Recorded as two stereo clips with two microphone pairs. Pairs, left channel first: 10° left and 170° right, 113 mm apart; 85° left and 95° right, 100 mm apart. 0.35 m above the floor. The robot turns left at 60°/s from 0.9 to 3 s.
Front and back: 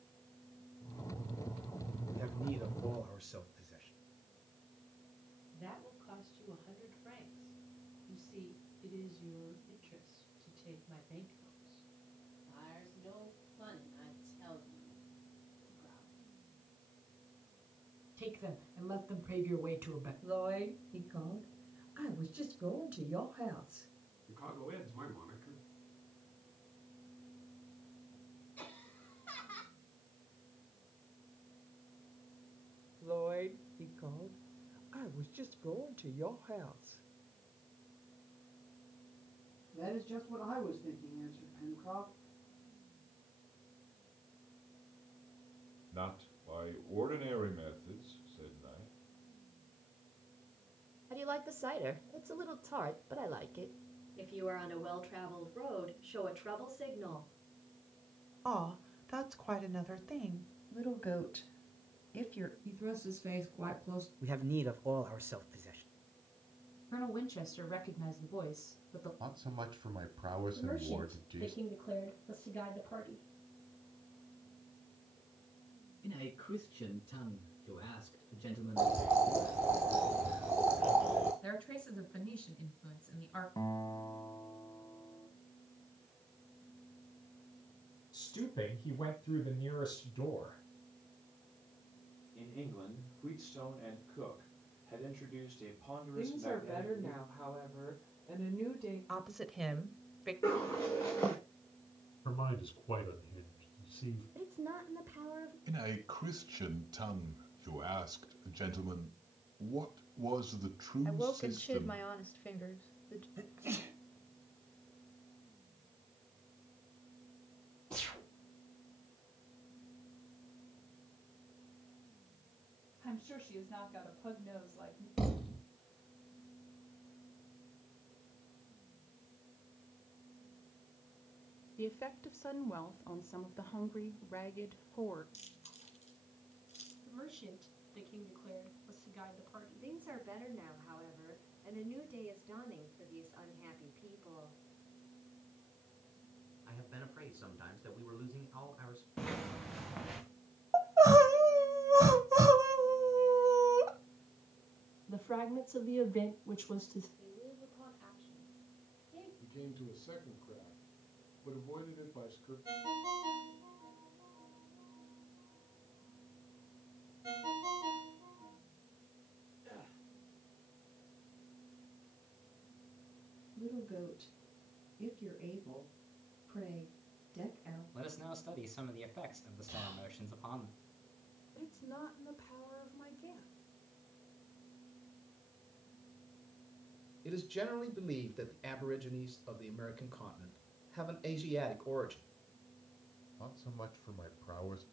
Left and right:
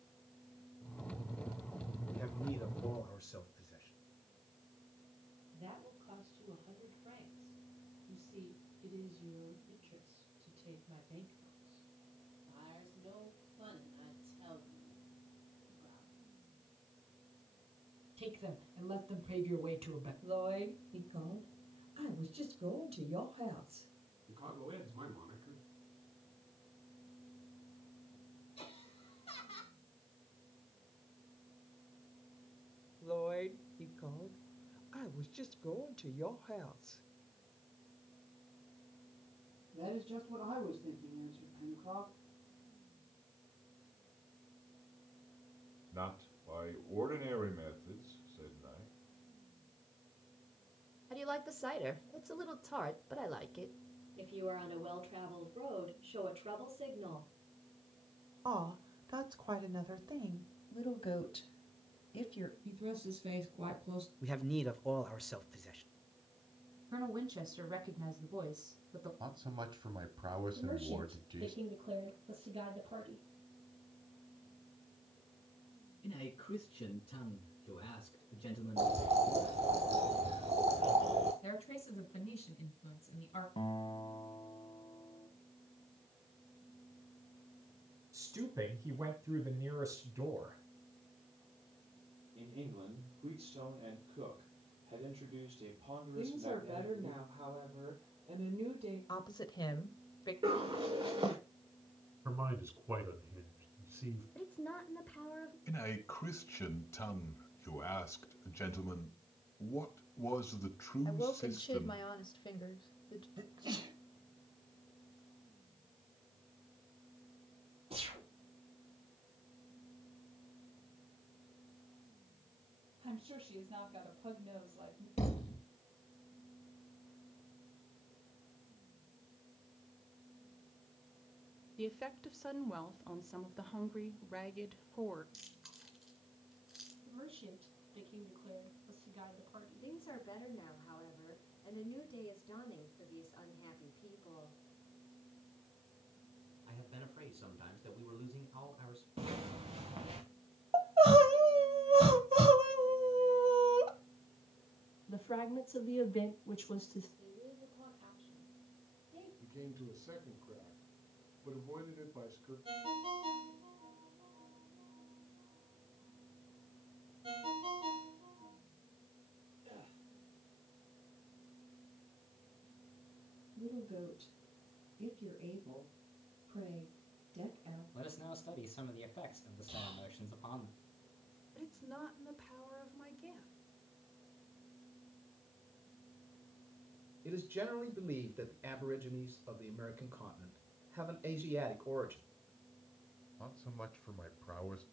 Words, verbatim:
We have need of all our self-possession. That will cost you a hundred francs. You see, it is your interest to take my banknotes. There's no fun, I tell you, he growled. Take them and let them pave your way to a bank. Lloyd, he called, I was just going to your house. Chicago Ed's my moniker. Lloyd, he called, I was just going to your house. That is just what I was thinking, answered Pencroft. Not by ordinary methods, said Knight. How do you like the cider? It's a little tart, but I like it. If you are on a well-traveled road, show a trouble signal. Ah, that's quite another thing. Little goat, if you're... He thrust his face quite close. We have need of all our self-possession. Colonel Winchester recognized the voice, but the... Not so much for my prowess in war to do... The king declared, was to guide the party. In a Christian tongue, you asked, gentlemen. There are traces of Phoenician influence in the art. Stooping, he went through the nearest door. In England, Wheatstone and Cook had introduced a ponderous... Things are better now, however, and a new day... Opposite him, Victor... Her mind is quite unhinged, you see. It's not in the power of... In a Christian tongue, you asked, gentlemen, what was the true system... I woke and chid my honest fingers. The... I'm sure she has not got a pug nose like me. The effect of sudden wealth on some of the hungry, ragged, poor. The merchant, the king declared, was to guide the party. Things are better now, however, and a new day is dawning for these unhappy people. I have been afraid sometimes that we were losing all our... The fragments of the event which was to... They live upon actions. Hey. We came to a second crack, but avoided it by skirt... Little goat, if you're able, pray, deck out... Let us now study some of the effects of the star motions upon them. It's not in the power of my gift. It is generally believed that the Aborigines of the American continent have an Asiatic origin. Not so much for my prowess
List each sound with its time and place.
2.1 s a man speaking: 155° left, 1.3 m; by 3.9 s 100° left, 1.3 m
5.5 s a woman speaking: 85° right, 6.5 m
12.5 s a woman speaking: 65° right, 8 m
18.2 s a man speaking: 100° right, 3.5 m
20.2 s a woman speaking: 90° right, 4.5 m
24.3 s a man speaking: 80° right, 3.5 m
28.6 s laughter: 85° left, 3.5 m
33.0 s a woman speaking: 160° left, 0.8 m
39.7 s a man speaking: 65° right, 7.5 m
45.9 s a man speaking: 135° right, 1.5 m
51.1 s a woman speaking: straight behind, 0.9 m
54.2 s a woman speaking: 85° right, 5 m
58.5 s a woman speaking: 85° right, 1.1 m
60.7 s a woman speaking: 85° left, 1.7 m
62.6 s a woman speaking: 100° right, 4 m
64.2 s a man speaking: 175° left, 0.8 m
66.9 s a woman speaking: 45° right, 3 m
69.2 s a man speaking: 125° right, 1.8 m
70.5 s a woman speaking: 60° right, 8 m
76.0 s a man speaking: 65° left, 3.5 m
78.8 s boiling: 90° right, 5 m
81.4 s a woman speaking: 90° left, 4 m
83.6 s a guitar: 70° left, 1.1 m
88.1 s a man speaking: 35° right, 2.5 m
92.3 s a man speaking: 75° right, 7 m
96.2 s a woman speaking: 75° right, 8.5 m
99.1 s a woman speaking: 105° left, 1.2 m
100.4 s a bird: 55° right, 5.5 m
102.2 s a man speaking: 30° right, 3.5 m
104.3 s a woman speaking: 150° left, 0.9 m
105.7 s a man speaking: 145° left, 1.4 m
111.0 s a woman speaking: 85° left, 1.4 m
113.4 s a sneeze: 110° right, 1.7 m
117.9 s a gunshot: 70° right, 8.5 m
123.0 s a woman speaking: 65° right, 8 m
125.2 s a thud: 100° left, 4 m
131.8 s a woman speaking: straight ahead, 0.8 m
135.3 s chewing: 5° right, 2.5 m
137.1 s a woman speaking: 80° right, 3.5 m
139.8 s a woman speaking: 115° left, 3 m
146.7 s a man speaking: 95° right, 3.5 m
149.2 s footsteps: 75° right, 1.7 m; by 150.2 s 80° right, 2 m
150.7 s crying: 110° right, 1.1 m
155.1 s a woman speaking: 80° left, 3.5 m
157.2 s a woman speaking: 80° right, 8 m
159.4 s a man speaking: 40° right, 3.5 m
162.7 s a ringtone: 110° right, 2.5 m
169.6 s a gasp: 80° right, 6.5 m
173.6 s a woman speaking: 85° right, 8.5 m
177.9 s a man speaking: 100° left, 3 m
179.7 s whispering: 105° right, 3 m
181.6 s a woman speaking: straight ahead, 1.4 m
187.2 s a man speaking: 80° right, 1.4 m
193.4 s a man speaking: 15° left, 1.4 m